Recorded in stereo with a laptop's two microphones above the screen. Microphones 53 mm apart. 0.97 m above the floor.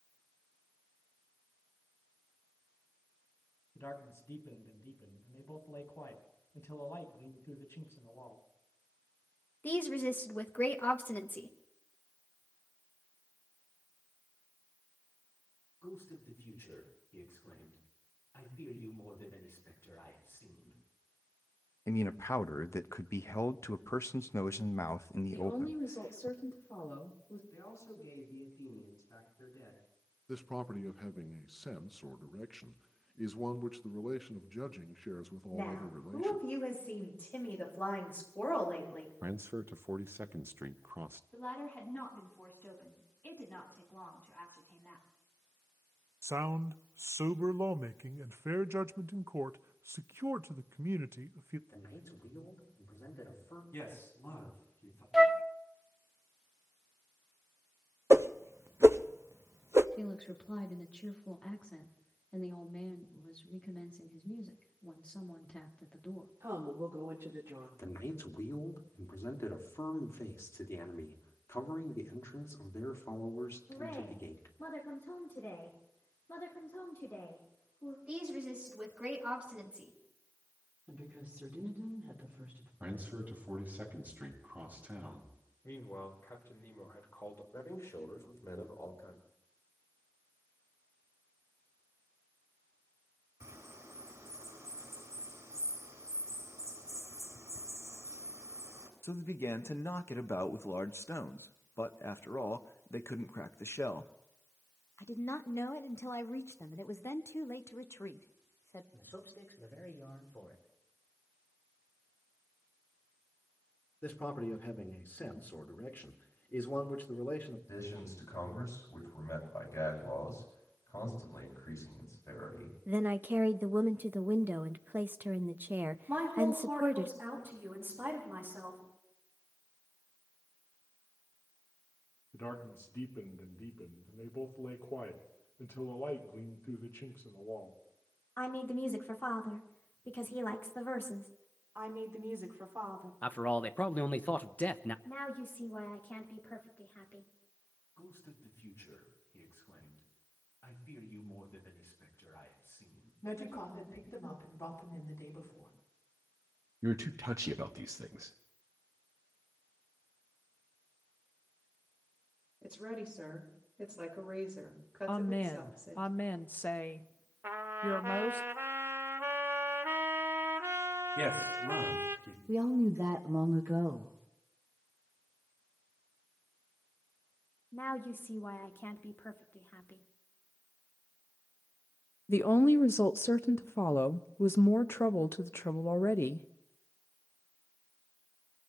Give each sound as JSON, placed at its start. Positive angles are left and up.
{"t": 3.8, "sound": "a man speaking", "side_deg": 65, "distance_m": 3.0}
{"t": 9.6, "sound": "a woman speaking", "side_deg": 40, "distance_m": 1.1}
{"t": 15.8, "sound": "a man speaking", "side_deg": 55, "distance_m": 7.0}
{"t": 21.9, "sound": "a man speaking", "side_deg": 65, "distance_m": 0.6}
{"t": 25.3, "sound": "a woman speaking", "side_deg": 60, "distance_m": 3.0}
{"t": 27.5, "sound": "a man speaking", "side_deg": 80, "distance_m": 8.5}
{"t": 30.3, "sound": "a man speaking", "side_deg": 0, "distance_m": 0.9}
{"t": 35.5, "sound": "a woman speaking", "side_deg": 45, "distance_m": 4.0}
{"t": 39.2, "sound": "a man speaking", "side_deg": -50, "distance_m": 0.8}
{"t": 41.3, "sound": "a woman speaking", "side_deg": 40, "distance_m": 6.0}
{"t": 46.2, "sound": "a man speaking", "side_deg": -55, "distance_m": 0.5}
{"t": 51.7, "sound": "a man speaking", "side_deg": 75, "distance_m": 6.5}
{"t": 53.7, "sound": "a man speaking", "side_deg": 55, "distance_m": 7.0}
{"t": 55.1, "sound": "a flute", "side_deg": -5, "distance_m": 0.9}
{"t": 58.1, "sound": "a whoosh", "side_deg": -55, "distance_m": 0.6}
{"t": 60.0, "sound": "a woman speaking", "side_deg": 25, "distance_m": 1.6}
{"t": 66.4, "sound": "a woman speaking", "side_deg": -60, "distance_m": 3.0}
{"t": 67.8, "sound": "a man speaking", "side_deg": 65, "distance_m": 2.5}
{"t": 73.7, "sound": "a woman speaking", "side_deg": 70, "distance_m": 3.0}
{"t": 78.1, "sound": "a woman speaking", "side_deg": -20, "distance_m": 5.0}
{"t": 80.9, "sound": "a woman speaking", "side_deg": -35, "distance_m": 3.0}
{"t": 82.8, "sound": "a man speaking", "side_deg": -35, "distance_m": 5.0}
{"t": 85.6, "sound": "a man speaking", "side_deg": 60, "distance_m": 3.5}
{"t": 87.5, "sound": "a man speaking", "side_deg": 75, "distance_m": 4.0}
{"t": 93.4, "sound": "a bird", "side_deg": -80, "distance_m": 5.5}
{"t": 99.0, "sound": "a man speaking", "side_deg": 50, "distance_m": 0.8}
{"t": 105.0, "sound": "a woman speaking", "side_deg": 60, "distance_m": 1.0}
{"t": 108.9, "sound": "a man speaking", "side_deg": 45, "distance_m": 3.5}
{"t": 114.0, "sound": "a man speaking", "side_deg": 45, "distance_m": 1.7}
{"t": 117.7, "sound": "a man speaking", "side_deg": 85, "distance_m": 7.0}
{"t": 122.9, "sound": "a woman speaking", "side_deg": -35, "distance_m": 0.6}
{"t": 126.1, "sound": "a woman speaking", "side_deg": -40, "distance_m": 6.5}
{"t": 132.3, "sound": "a man speaking", "side_deg": 55, "distance_m": 2.5}
{"t": 138.4, "sound": "a woman speaking", "side_deg": 45, "distance_m": 2.0}
{"t": 141.8, "sound": "a woman speaking", "side_deg": -50, "distance_m": 3.0}
{"t": 143.2, "sound": "a man speaking", "side_deg": 30, "distance_m": 0.9}
{"t": 145.1, "sound": "a woman speaking", "side_deg": 40, "distance_m": 2.0}
{"t": 148.0, "sound": "a man speaking", "side_deg": 60, "distance_m": 5.0}
{"t": 153.2, "sound": "a woman speaking", "side_deg": 80, "distance_m": 8.5}
{"t": 156.8, "sound": "a man speaking", "side_deg": -75, "distance_m": 0.7}
{"t": 162.6, "sound": "a woman speaking", "side_deg": -15, "distance_m": 4.0}
{"t": 165.1, "sound": "a woman speaking", "side_deg": 35, "distance_m": 0.7}
{"t": 167.4, "sound": "a trumpet", "side_deg": -50, "distance_m": 1.0}
{"t": 171.2, "sound": "a man speaking", "side_deg": 45, "distance_m": 2.5}
{"t": 172.5, "sound": "a woman speaking", "side_deg": -60, "distance_m": 1.1}
{"t": 177.7, "sound": "a woman speaking", "side_deg": 40, "distance_m": 1.5}
{"t": 182.3, "sound": "a woman speaking", "side_deg": 50, "distance_m": 0.6}